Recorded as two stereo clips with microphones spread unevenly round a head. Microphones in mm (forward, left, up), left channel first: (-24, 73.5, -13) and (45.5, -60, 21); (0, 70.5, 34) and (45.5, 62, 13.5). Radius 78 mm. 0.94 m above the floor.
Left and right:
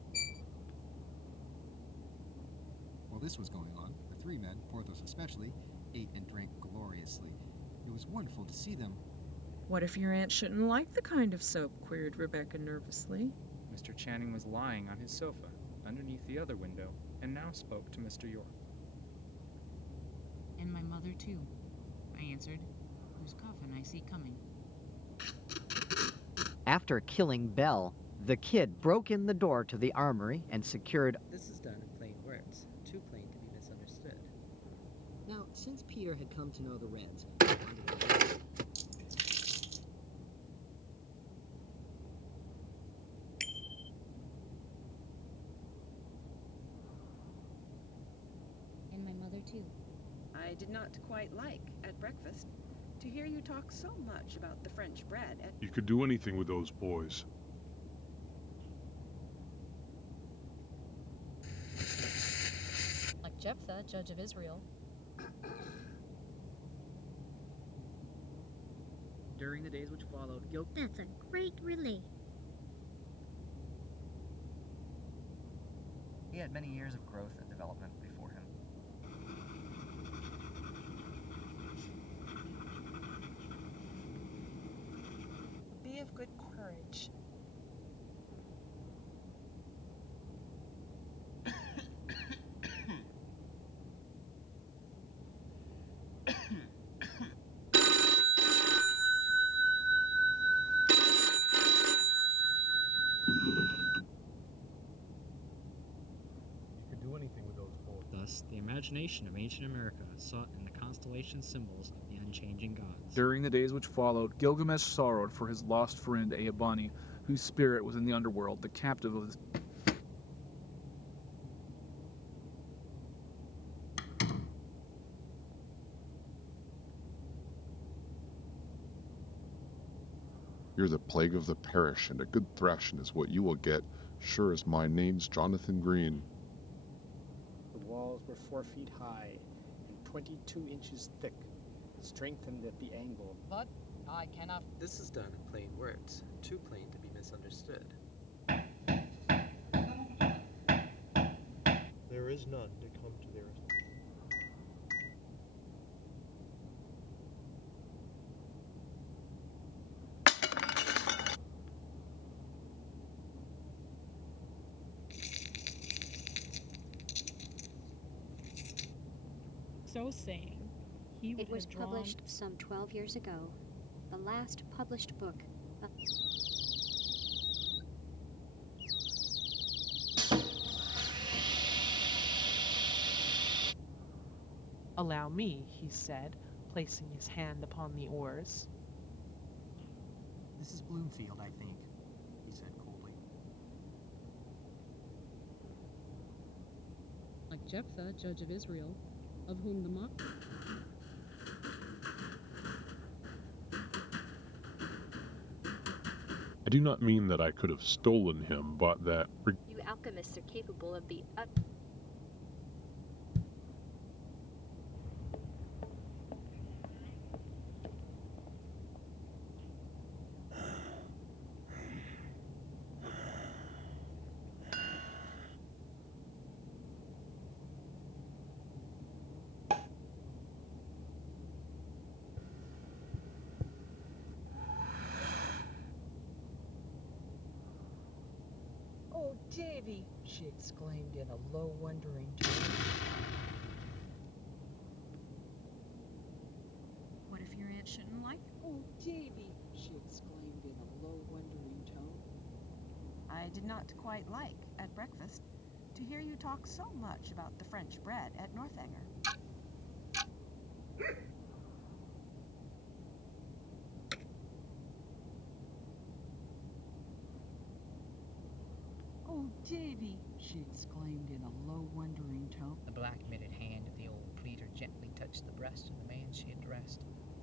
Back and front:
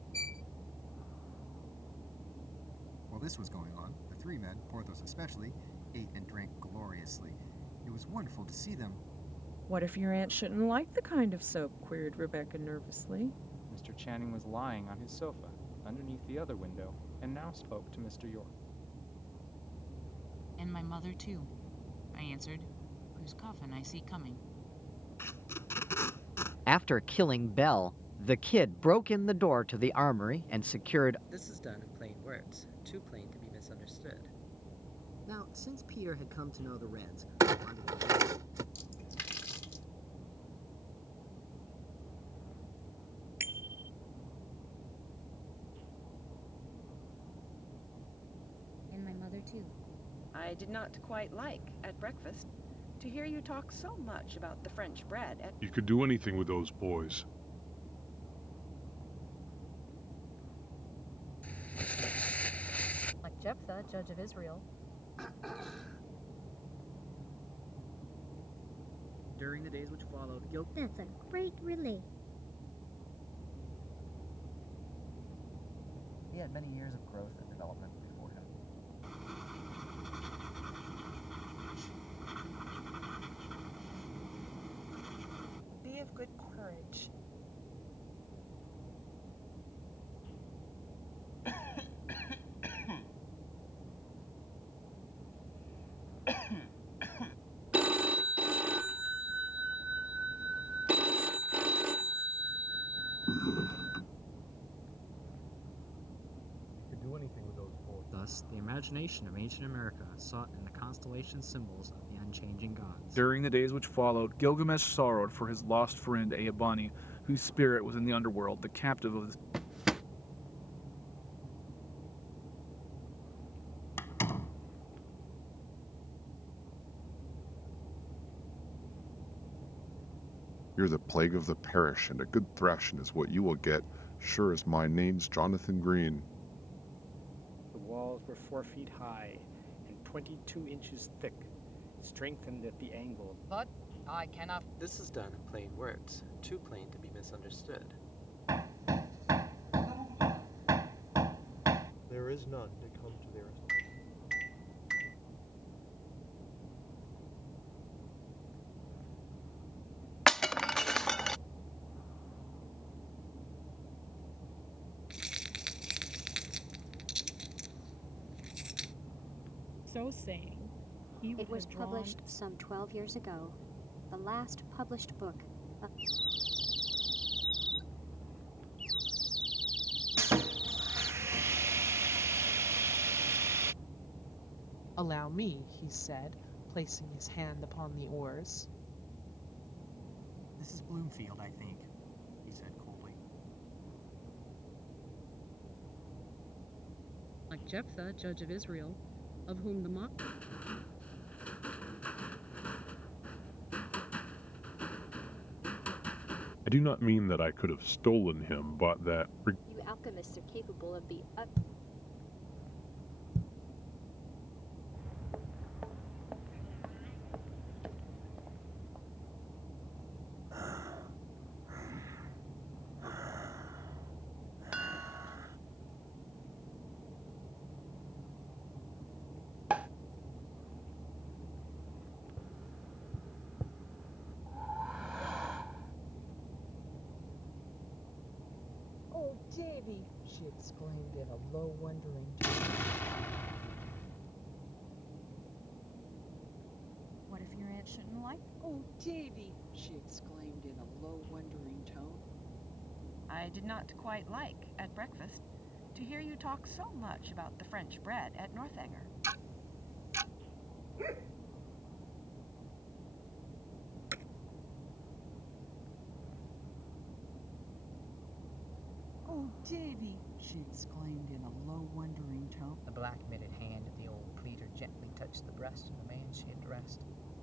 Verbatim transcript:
While this was going on, the three men, Porthos especially, ate and drank gloriously. It was wonderful to see them. "What if your aunt shouldn't like the kind of soap?" queried Rebecca nervously. Mister Channing was lying on his sofa, underneath the other window, and now spoke to Mister York. "And my mother, too," I answered, "whose coffin I see coming." After killing Belle, the kid broke in the door to the armory and secured... This is done in plain words, too plain to be misunderstood. Now, since Peter had come to know the Reds, I wanted to... And my mother, too. I did not quite like, at breakfast, to hear you talk so much about the French bread at... You could do anything with those boys. Like Jephthah, judge of Israel. During the days which followed, Gil... That's a great relief. He had many years of growth and development before him. Be of good courage. Thus, the imagination of ancient America sought in the constellation symbols of the unchanging gods. During the days which followed, Gilgamesh sorrowed for his lost friend Eabani, whose spirit was in the underworld, the captive of the... You're the plague of the parish, and a good thrashing is what you will get, sure as my name's Jonathan Green. The walls were four feet high and twenty-two inches thick, strengthened at the angle. But I cannot... This is done in plain words, too plain to be misunderstood. There is none to come to their... So saying, he would It was have drawn... published some twelve years ago, the last published book of... Allow me, he said, placing his hand upon the oars. This is Bloomfield, I think, he said coldly. Like Jephthah, judge of Israel, of whom the mock... I do not mean that I could have stolen him, but that... You alchemists are capable of the... Uh... "Oh, Davy!" she exclaimed in a low, wondering tone. "What if your aunt shouldn't like?" "Oh, Davy!" she exclaimed in a low, wondering tone. "I did not quite like, at breakfast, to hear you talk so much about the French bread at Northanger." "Oh, Davy!" she exclaimed in a low, wondering tone. The black-mitted hand of the old pleader gently touched the breast of the man she addressed.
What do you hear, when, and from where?
0.1 s a violin: 155° left
3.1 s a man speaking: 10° right
9.7 s a woman speaking: 50° right
13.7 s a man speaking: 100° right
20.6 s a woman speaking: 90° left
25.2 s tape being pulled: 145° left
26.7 s a man speaking: 85° left
31.3 s a man speaking: 75° left
35.3 s a man speaking: 10° right
37.4 s a clunk: 30° right
38.8 s a splash: 120° right
43.4 s a bicycle bell: 30° left
48.9 s a woman speaking: 10° right
50.3 s a woman speaking: 105° left
55.6 s a man speaking: 30° left
61.4 s crumpling: 115° left
63.2 s a woman speaking: 120° right
65.2 s throat clearing: 85° left
69.3 s a man speaking: 20° left
70.8 s a woman speaking: 60° right
76.3 s a man speaking: 145° right
79.0 s writing: 80° left
85.7 s a woman speaking: 30° left
91.5 s a cough: 135° left
97.7 s a phone ringing: 80° right
103.3 s a drawer: 170° left
106.8 s a man speaking: 130° right
108.1 s a man speaking: 25° right
113.2 s a man speaking: 135° left
119.5 s a drawer: 90° left
124.0 s a door slam: 140° left
130.8 s a man speaking: 150° left
137.7 s a man speaking: 5° left
143.4 s a woman speaking: 60° left
144.8 s a man speaking: 110° left
148.5 s hammering: 30° right
152.1 s a man speaking: 160° left
153.7 s a microwave: 55° left
160.3 s breaking glass: 105° left
165.1 s keys jangling: 70° left
169.9 s a woman speaking: 25° left
171.4 s a woman speaking: 25° right
176.0 s a bird: 100° left
180.2 s sawing: straight ahead
185.0 s a woman speaking: 175° right
190.6 s a man speaking: 5° left
197.5 s a woman speaking: 60° left
200.2 s a rattle: 115° left
206.7 s a man speaking: 130° right
209.7 s a woman speaking: 145° right
211.6 s a thud: 65° right
214.9 s footsteps: 70° left; by 219.5 s 65° left
220.5 s a gasp: 20° right
224.7 s a chime: 35° right
229.7 s a pop: 15° right
232.4 s tapping: 105° right
234.5 s a whoosh: 95° right
239.1 s a woman speaking: 145° right
242.4 s an explosion: 140° left
247.3 s a woman speaking: 55° right
248.6 s a woman speaking: 65° left
253.3 s a woman speaking: 45° left
259.2 s ticking: 10° left
261.0 s a dog barking: 55° right
264.1 s hammering: 25° left
269.2 s a woman speaking: 15° left
272.9 s a man speaking: 30° right